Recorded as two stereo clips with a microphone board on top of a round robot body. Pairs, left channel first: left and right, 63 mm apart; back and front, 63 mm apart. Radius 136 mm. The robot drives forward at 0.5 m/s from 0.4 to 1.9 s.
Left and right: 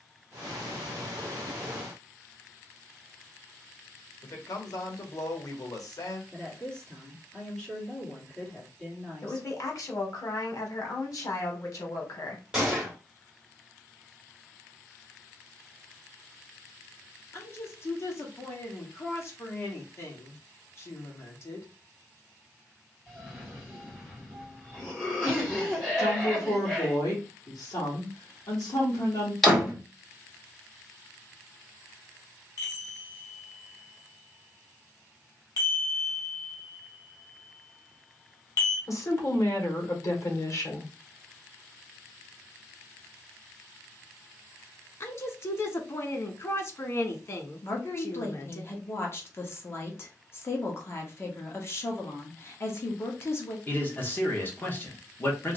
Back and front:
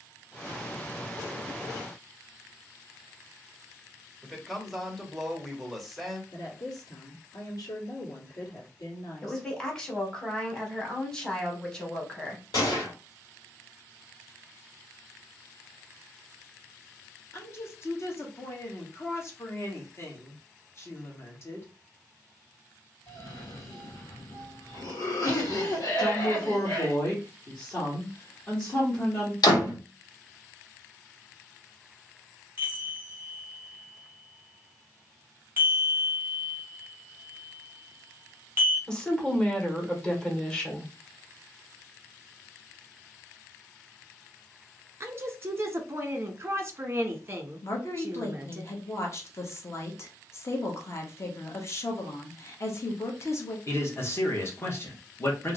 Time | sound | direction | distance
4.2 | a man speaking | 90° left | 1.2 m
6.3 | a woman speaking | 170° left | 1.9 m
9.2 | a woman speaking | 100° left | 1.5 m
12.5 | a gunshot | 170° right | 1.1 m
17.3 | a woman speaking | 135° left | 1.4 m
23.1 | a cough | 175° left | 1.8 m
26.0 | a woman speaking | 125° left | 1.4 m
29.4 | a door slam | straight behind | 1.6 m
32.6 | a chime | 55° left | 1.0 m
38.9 | a woman speaking | 105° left | 1.4 m
45.0 | a woman speaking | 50° left | 1.0 m
47.6 | a woman speaking | 135° left | 1.2 m
53.7 | a man speaking | 140° left | 1.3 m